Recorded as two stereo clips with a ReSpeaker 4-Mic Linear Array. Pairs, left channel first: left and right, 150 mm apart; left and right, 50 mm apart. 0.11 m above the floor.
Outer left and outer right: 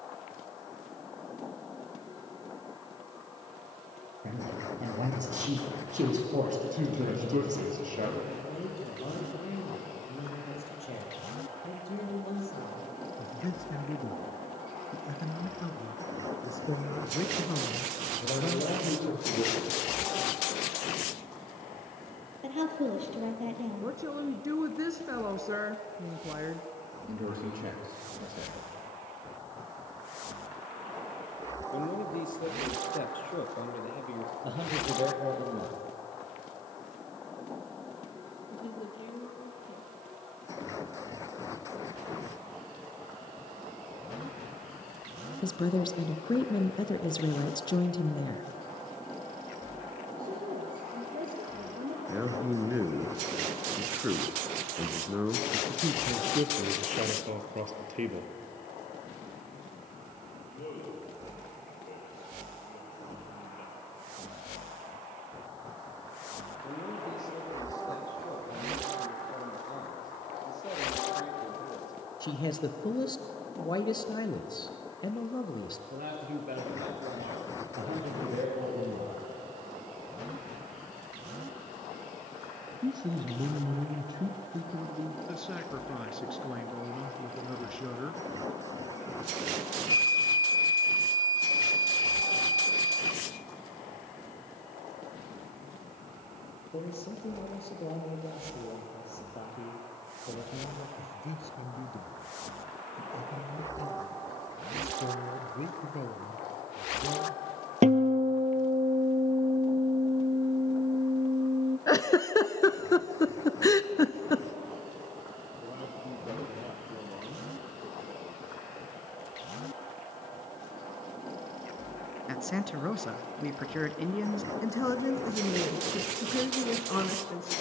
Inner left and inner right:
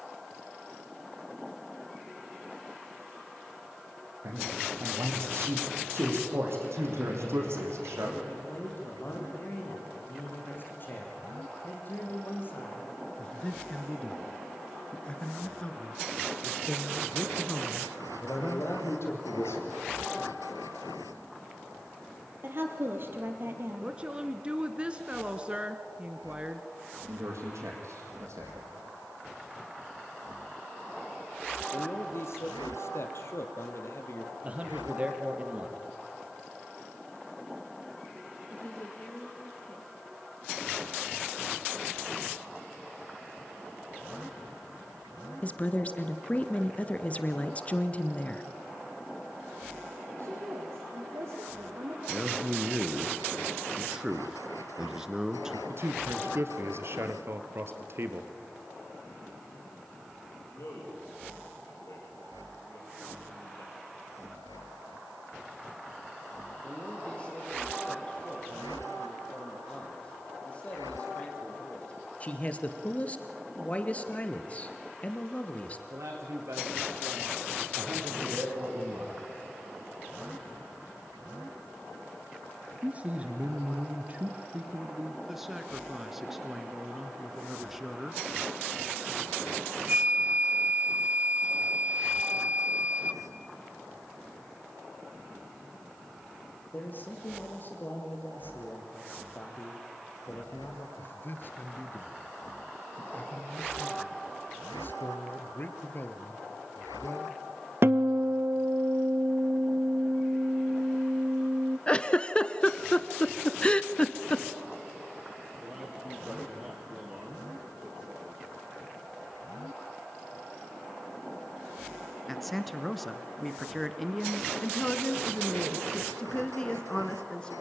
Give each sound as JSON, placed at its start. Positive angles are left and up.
{"t": 4.2, "sound": "a man speaking", "side_deg": -55, "distance_m": 5.5}
{"t": 6.6, "sound": "a man speaking", "side_deg": -65, "distance_m": 5.0}
{"t": 8.2, "sound": "a man speaking", "side_deg": 45, "distance_m": 5.0}
{"t": 13.2, "sound": "a man speaking", "side_deg": 20, "distance_m": 1.1}
{"t": 18.2, "sound": "a man speaking", "side_deg": 60, "distance_m": 5.0}
{"t": 22.4, "sound": "a woman speaking", "side_deg": -50, "distance_m": 3.0}
{"t": 23.8, "sound": "a woman speaking", "side_deg": -20, "distance_m": 1.2}
{"t": 27.1, "sound": "a man speaking", "side_deg": -70, "distance_m": 5.0}
{"t": 31.7, "sound": "a man speaking", "side_deg": 65, "distance_m": 2.5}
{"t": 34.4, "sound": "a man speaking", "side_deg": -30, "distance_m": 3.0}
{"t": 38.5, "sound": "a woman speaking", "side_deg": 35, "distance_m": 3.0}
{"t": 45.4, "sound": "a woman speaking", "side_deg": 30, "distance_m": 1.4}
{"t": 50.2, "sound": "a woman speaking", "side_deg": -70, "distance_m": 4.0}
{"t": 52.1, "sound": "a man speaking", "side_deg": -10, "distance_m": 1.4}
{"t": 55.7, "sound": "a man speaking", "side_deg": -55, "distance_m": 2.0}
{"t": 60.5, "sound": "a man speaking", "side_deg": 75, "distance_m": 8.5}
{"t": 66.6, "sound": "a man speaking", "side_deg": 25, "distance_m": 5.5}
{"t": 72.2, "sound": "a man speaking", "side_deg": 30, "distance_m": 1.9}
{"t": 75.9, "sound": "a man speaking", "side_deg": -70, "distance_m": 6.5}
{"t": 77.8, "sound": "a man speaking", "side_deg": -65, "distance_m": 7.0}
{"t": 82.8, "sound": "a man speaking", "side_deg": -30, "distance_m": 1.6}
{"t": 85.2, "sound": "a man speaking", "side_deg": -5, "distance_m": 1.1}
{"t": 89.9, "sound": "a flute", "side_deg": -30, "distance_m": 0.7}
{"t": 96.7, "sound": "a man speaking", "side_deg": 40, "distance_m": 4.5}
{"t": 101.0, "sound": "a man speaking", "side_deg": 45, "distance_m": 1.7}
{"t": 107.8, "sound": "a guitar", "side_deg": -55, "distance_m": 0.9}
{"t": 111.9, "sound": "a giggle", "side_deg": 20, "distance_m": 0.7}
{"t": 115.6, "sound": "a man speaking", "side_deg": -15, "distance_m": 3.0}
{"t": 122.3, "sound": "a man speaking", "side_deg": 0, "distance_m": 1.1}
{"t": 124.6, "sound": "a woman speaking", "side_deg": 20, "distance_m": 1.7}